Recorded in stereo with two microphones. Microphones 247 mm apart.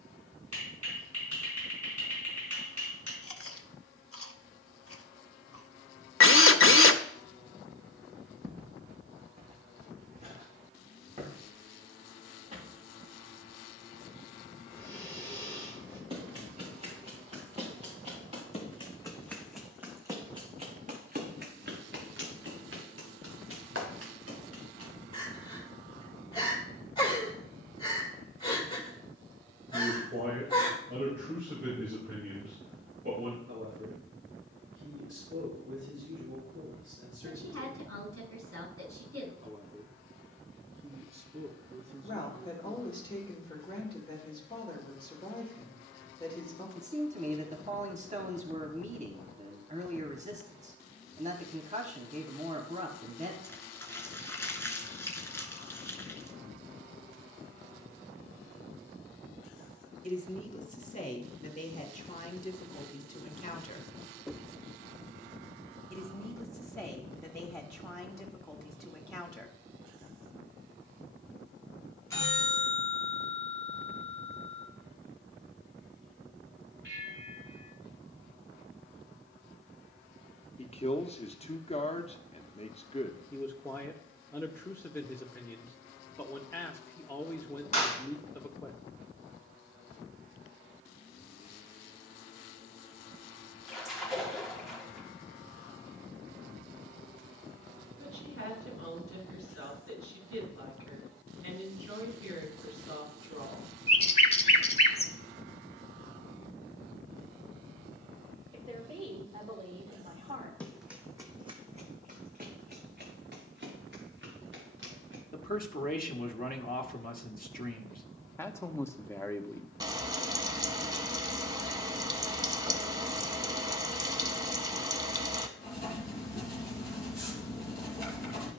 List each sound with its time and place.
0.5 s a clap: 70° right (ahead or behind), 5 m
3.2 s chewing: 65° left (ahead or behind), 0.8 m
6.2 s a drill: 60° left (ahead or behind), 0.6 m
8.4 s footsteps: 20° right (ahead or behind), 1.2 m; by 12.8 s 30° right (ahead or behind), 4.5 m
14.7 s breathing: 10° left (ahead or behind), 2 m
16.1 s running footsteps: 20° right (ahead or behind), 3.5 m; by 18.4 s 25° right (ahead or behind), 4.5 m
18.5 s running footsteps: 25° left (ahead or behind), 1.7 m; by 24.9 s 65° right (ahead or behind), 4 m
25.1 s crying: 20° left (ahead or behind), 2.5 m
29.7 s a man speaking: 45° right (ahead or behind), 3 m
33.5 s a man speaking: 50° right (ahead or behind), 4.5 m
37.2 s a woman speaking: 70° right (ahead or behind), 5 m
39.4 s a man speaking: 25° right (ahead or behind), 1.3 m
42.0 s a woman speaking: 20° left (ahead or behind), 1.9 m
46.8 s a man speaking: 30° right (ahead or behind), 0.9 m
53.4 s crumpling: 10° left (ahead or behind), 1.2 m
60.0 s a woman speaking: 30° left (ahead or behind), 1.4 m
64.3 s knocking: centre (ahead or behind), 0.6 m
65.9 s a woman speaking: 15° left (ahead or behind), 1.0 m
72.1 s a bell: 10° left (ahead or behind), 3 m
76.8 s a bell: 50° right (ahead or behind), 2 m
80.6 s a man speaking: 25° left (ahead or behind), 0.6 m
83.3 s a man speaking: 10° left (ahead or behind), 0.7 m
87.7 s a clap: 30° left (ahead or behind), 3.5 m
93.7 s a splash: centre (ahead or behind), 3.5 m
98.0 s a woman speaking: 65° right (ahead or behind), 5.5 m
103.9 s a bird: 25° left (ahead or behind), 0.8 m
108.5 s a woman speaking: 20° right (ahead or behind), 3.5 m
110.6 s running footsteps: 5° left (ahead or behind), 1.0 m; by 115.2 s 50° right (ahead or behind), 3.5 m
115.3 s a man speaking: 35° left (ahead or behind), 1.1 m
118.4 s a man speaking: 10° left (ahead or behind), 0.6 m
119.8 s frying: 15° right (ahead or behind), 0.8 m
125.6 s writing: 35° left (ahead or behind), 2.5 m